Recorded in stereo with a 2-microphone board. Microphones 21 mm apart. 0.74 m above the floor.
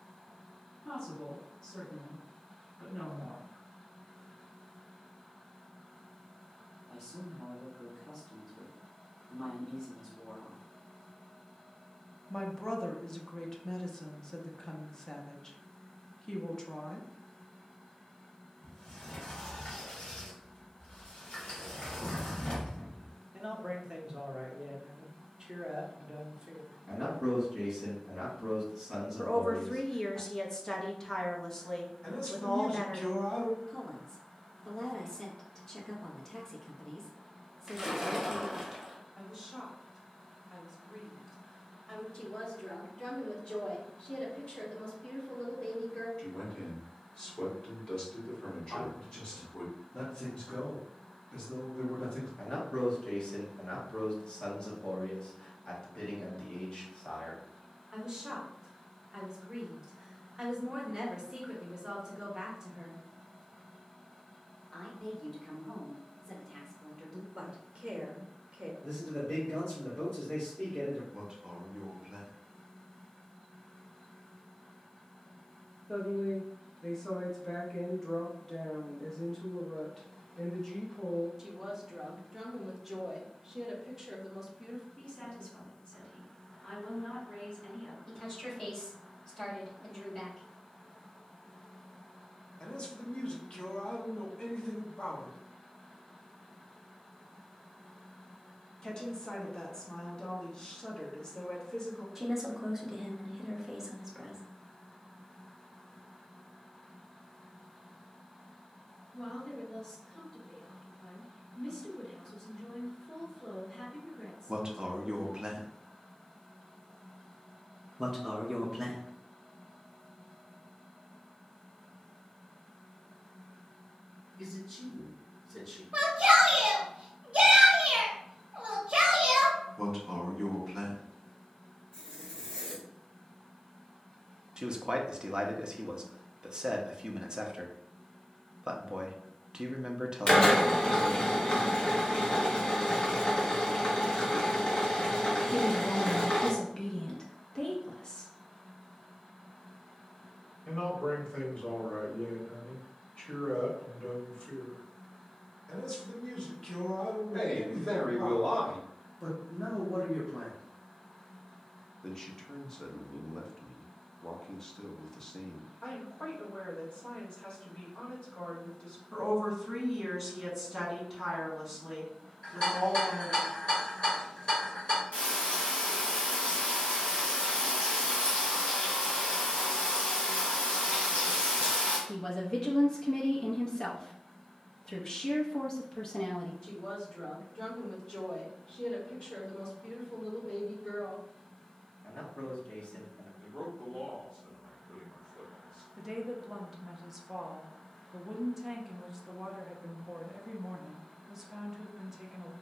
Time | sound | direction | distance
0.8 | a woman speaking | 25° left (ahead or behind) | 1.4 m
6.9 | a man speaking | 25° left (ahead or behind) | 1.4 m
12.3 | a woman speaking | 25° left (ahead or behind) | 0.6 m
18.6 | a sliding door | 55° left (ahead or behind) | 1.9 m
23.3 | a man speaking | 30° right (ahead or behind) | 0.7 m
26.9 | a man speaking | centre (ahead or behind) | 1.6 m
29.2 | a woman speaking | 25° left (ahead or behind) | 0.6 m
32.0 | a man speaking | 55° left (ahead or behind) | 2.0 m
33.7 | a woman speaking | 20° left (ahead or behind) | 0.8 m
37.7 | a splash | 15° right (ahead or behind) | 0.9 m
39.2 | a woman speaking | 10° left (ahead or behind) | 1.1 m
42.1 | a woman speaking | 45° left (ahead or behind) | 1.7 m
46.2 | a man speaking | 40° left (ahead or behind) | 1.8 m
48.7 | a man speaking | 35° left (ahead or behind) | 1.1 m
52.4 | a man speaking | 45° left (ahead or behind) | 1.2 m
57.9 | a woman speaking | 25° right (ahead or behind) | 1.0 m
64.7 | a woman speaking | 15° left (ahead or behind) | 1.2 m
67.3 | a woman speaking | 45° right (ahead or behind) | 0.9 m
68.8 | a man speaking | 40° left (ahead or behind) | 1.9 m
71.1 | a man speaking | 35° right (ahead or behind) | 0.7 m
75.9 | a woman speaking | 15° left (ahead or behind) | 0.7 m
81.4 | a woman speaking | 10° right (ahead or behind) | 0.8 m
85.0 | a woman speaking | 55° left (ahead or behind) | 1.8 m
88.1 | a woman speaking | 30° left (ahead or behind) | 1.8 m
92.6 | a man speaking | 50° left (ahead or behind) | 1.0 m
98.8 | a woman speaking | 35° left (ahead or behind) | 0.8 m
102.2 | a woman speaking | 10° right (ahead or behind) | 0.9 m
109.1 | a woman speaking | 30° left (ahead or behind) | 1.1 m
114.5 | a man speaking | 30° right (ahead or behind) | 0.6 m
118.0 | a man speaking | 5° left (ahead or behind) | 0.5 m
124.4 | a man speaking | 10° left (ahead or behind) | 1.3 m
125.9 | a shout | 45° right (ahead or behind) | 0.9 m
129.8 | a man speaking | 10° left (ahead or behind) | 1.1 m
131.9 | a zipper | 50° left (ahead or behind) | 1.7 m
134.6 | a man speaking | 30° right (ahead or behind) | 0.5 m
140.3 | a drill | 40° left (ahead or behind) | 0.8 m
145.5 | a woman speaking | 30° left (ahead or behind) | 0.6 m
150.7 | a man speaking | 50° left (ahead or behind) | 1.5 m
155.7 | a man speaking | 35° left (ahead or behind) | 1.2 m
157.3 | a man speaking | 30° left (ahead or behind) | 1.2 m
159.2 | a man speaking | 10° left (ahead or behind) | 0.8 m
162.0 | a man speaking | 25° left (ahead or behind) | 0.6 m
165.8 | a woman speaking | 55° left (ahead or behind) | 1.4 m
169.1 | a woman speaking | centre (ahead or behind) | 1.6 m
172.4 | a rattle | 45° left (ahead or behind) | 1.5 m
175.1 | frying | 70° left (ahead or behind) | 1.4 m
182.1 | a woman speaking | 30° left (ahead or behind) | 0.6 m
186.6 | a woman speaking | 45° left (ahead or behind) | 1.4 m
192.0 | a man speaking | 55° left (ahead or behind) | 0.9 m
193.4 | a man speaking | 45° left (ahead or behind) | 1.5 m
196.0 | a woman speaking | 5° right (ahead or behind) | 0.6 m